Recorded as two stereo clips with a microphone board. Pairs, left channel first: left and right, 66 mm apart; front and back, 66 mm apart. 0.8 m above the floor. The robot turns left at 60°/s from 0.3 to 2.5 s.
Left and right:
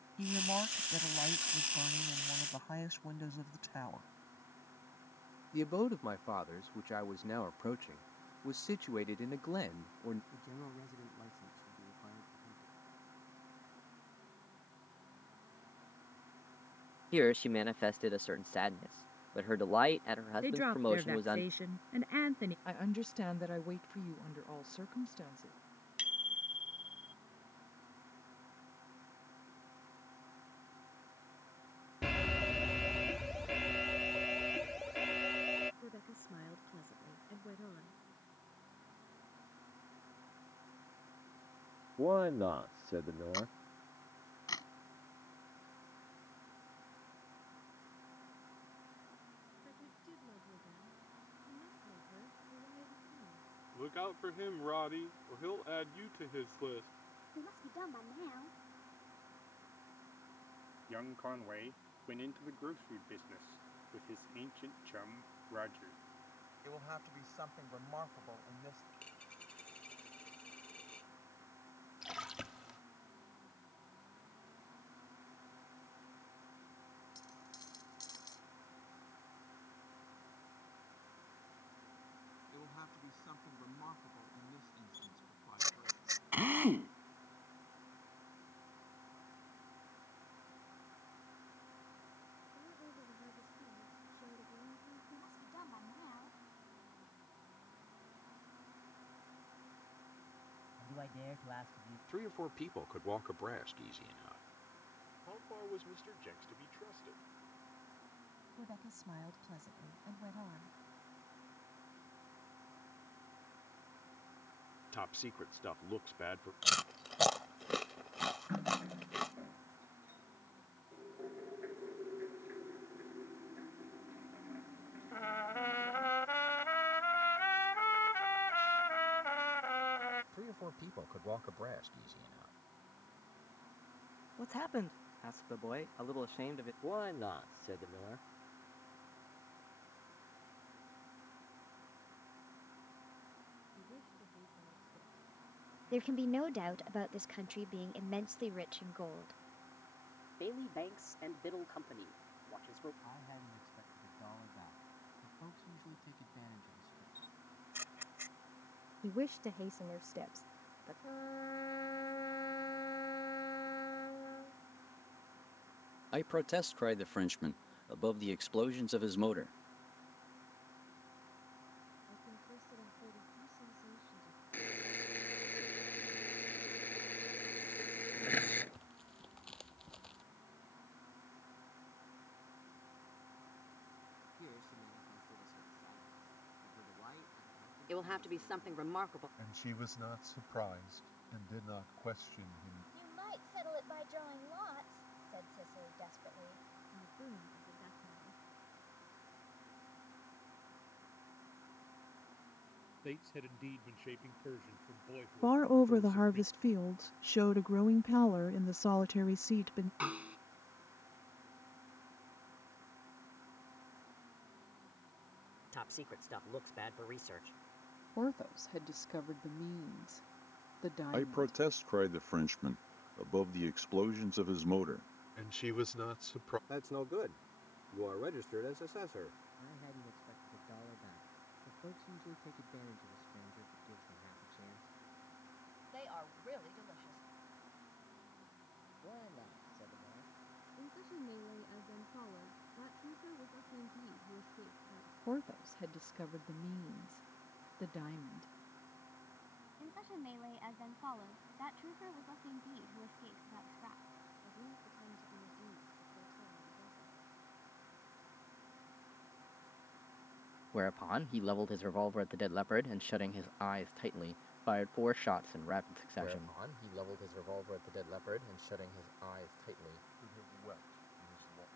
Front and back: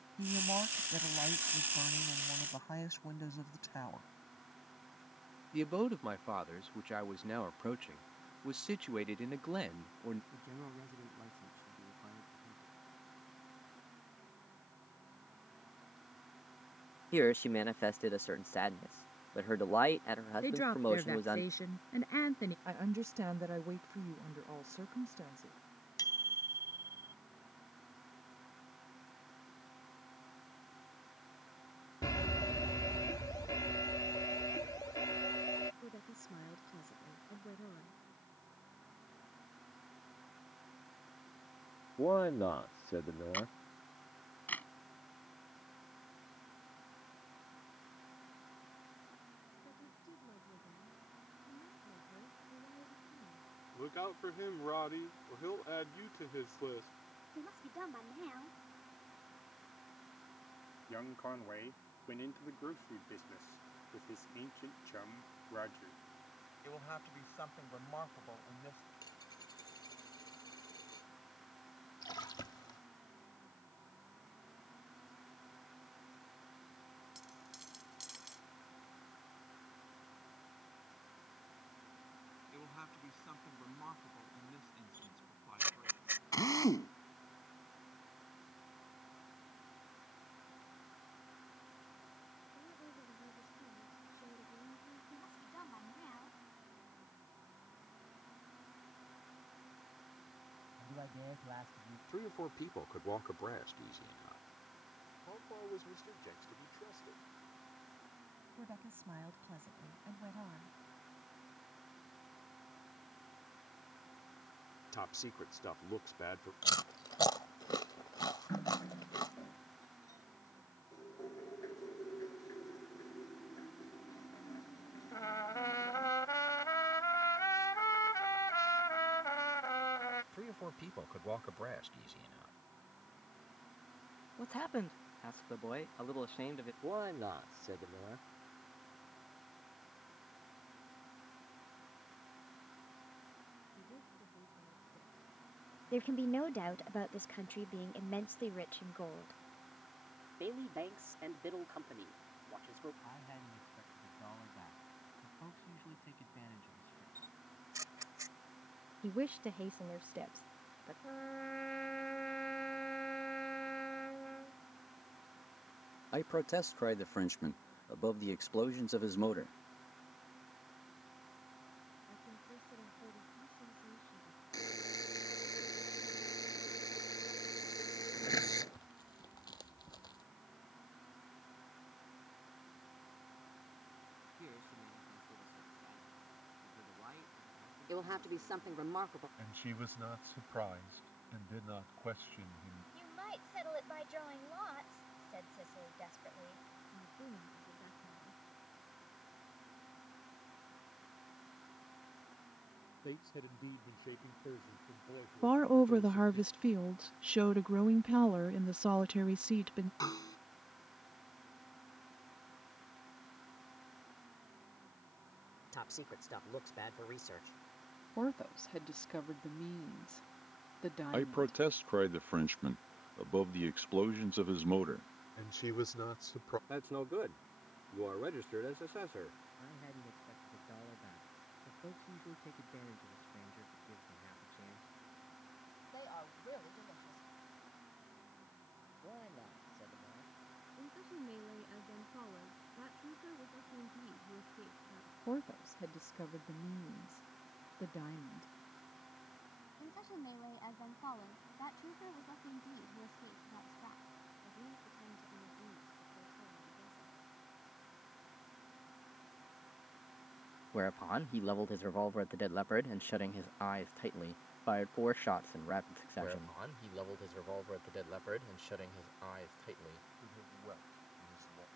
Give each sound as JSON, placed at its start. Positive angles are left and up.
{"t": 0.2, "sound": "a woman speaking", "azimuth_deg": 175}
{"t": 5.5, "sound": "a man speaking", "azimuth_deg": 105}
{"t": 10.3, "sound": "a man speaking", "azimuth_deg": 125}
{"t": 17.1, "sound": "a man speaking", "azimuth_deg": 30}
{"t": 20.4, "sound": "a woman speaking", "azimuth_deg": -40}
{"t": 22.6, "sound": "a woman speaking", "azimuth_deg": 160}
{"t": 26.0, "sound": "a bicycle bell", "azimuth_deg": -15}
{"t": 32.0, "sound": "an alarm", "azimuth_deg": -5}
{"t": 35.8, "sound": "a woman speaking", "azimuth_deg": 25}
{"t": 42.0, "sound": "a man speaking", "azimuth_deg": -50}
{"t": 43.3, "sound": "a camera shutter", "azimuth_deg": 65}
{"t": 49.6, "sound": "a woman speaking", "azimuth_deg": 0}
{"t": 53.7, "sound": "a man speaking", "azimuth_deg": 35}
{"t": 57.4, "sound": "a woman speaking", "azimuth_deg": 100}
{"t": 60.9, "sound": "a man speaking", "azimuth_deg": -35}
{"t": 66.6, "sound": "a woman speaking", "azimuth_deg": -55}
{"t": 68.9, "sound": "a dropped coin", "azimuth_deg": 15}
{"t": 72.0, "sound": "a splash", "azimuth_deg": -10}
{"t": 77.2, "sound": "a dropped coin", "azimuth_deg": 95}
{"t": 82.5, "sound": "a woman speaking", "azimuth_deg": 95}
{"t": 84.9, "sound": "a camera shutter", "azimuth_deg": -120}
{"t": 86.3, "sound": "a drill", "azimuth_deg": -30}
{"t": 92.5, "sound": "a woman speaking", "azimuth_deg": 40}
{"t": 95.1, "sound": "a woman speaking", "azimuth_deg": 70}
{"t": 100.8, "sound": "a man speaking", "azimuth_deg": 165}
{"t": 102.1, "sound": "a man speaking", "azimuth_deg": 10}
{"t": 105.3, "sound": "a man speaking", "azimuth_deg": 20}
{"t": 108.6, "sound": "a woman speaking", "azimuth_deg": -120}
{"t": 114.9, "sound": "a man speaking", "azimuth_deg": 25}
{"t": 116.6, "sound": "chewing", "azimuth_deg": 0}
{"t": 118.5, "sound": "a running tap", "azimuth_deg": -35}
{"t": 125.1, "sound": "a trumpet", "azimuth_deg": 35}
{"t": 130.3, "sound": "a man speaking", "azimuth_deg": -95}
{"t": 134.4, "sound": "a man speaking", "azimuth_deg": 55}
{"t": 136.8, "sound": "a man speaking", "azimuth_deg": 145}
{"t": 143.8, "sound": "a woman speaking", "azimuth_deg": 5}
{"t": 145.9, "sound": "a woman speaking", "azimuth_deg": -30}
{"t": 150.4, "sound": "a woman speaking", "azimuth_deg": 130}
{"t": 153.0, "sound": "a man speaking", "azimuth_deg": 65}
{"t": 157.2, "sound": "a camera shutter", "azimuth_deg": -145}
{"t": 159.0, "sound": "a woman speaking", "azimuth_deg": -115}
{"t": 161.0, "sound": "a trumpet", "azimuth_deg": 80}
{"t": 166.1, "sound": "a man speaking", "azimuth_deg": -5}
{"t": 172.1, "sound": "a woman speaking", "azimuth_deg": 65}
{"t": 174.5, "sound": "a buzzer", "azimuth_deg": 25}
{"t": 178.7, "sound": "tearing paper", "azimuth_deg": 10}
{"t": 184.4, "sound": "a man speaking", "azimuth_deg": 120}
{"t": 187.9, "sound": "a woman speaking", "azimuth_deg": -165}
{"t": 189.4, "sound": "a man speaking", "azimuth_deg": 120}
{"t": 192.9, "sound": "a woman speaking", "azimuth_deg": -100}
{"t": 196.9, "sound": "a woman speaking", "azimuth_deg": 35}
{"t": 203.0, "sound": "a man speaking", "azimuth_deg": 0}
{"t": 205.4, "sound": "a woman speaking", "azimuth_deg": 110}
{"t": 210.0, "sound": "a snare drum", "azimuth_deg": -20}
{"t": 215.7, "sound": "a man speaking", "azimuth_deg": 35}
{"t": 218.2, "sound": "a woman speaking", "azimuth_deg": 75}
{"t": 221.1, "sound": "a man speaking", "azimuth_deg": -120}
{"t": 225.4, "sound": "a man speaking", "azimuth_deg": 10}
{"t": 226.7, "sound": "a man speaking", "azimuth_deg": -120}
{"t": 229.6, "sound": "a man speaking", "azimuth_deg": 60}
{"t": 235.9, "sound": "a woman speaking", "azimuth_deg": -15}
{"t": 239.0, "sound": "a man speaking", "azimuth_deg": 90}
{"t": 240.8, "sound": "a woman speaking", "azimuth_deg": 105}
{"t": 245.2, "sound": "a woman speaking", "azimuth_deg": 20}
{"t": 249.8, "sound": "a woman speaking", "azimuth_deg": -25}
{"t": 254.4, "sound": "a woman speaking", "azimuth_deg": 85}
{"t": 260.7, "sound": "a man speaking", "azimuth_deg": 30}
{"t": 266.2, "sound": "a man speaking", "azimuth_deg": -95}
{"t": 270.2, "sound": "a man speaking", "azimuth_deg": 150}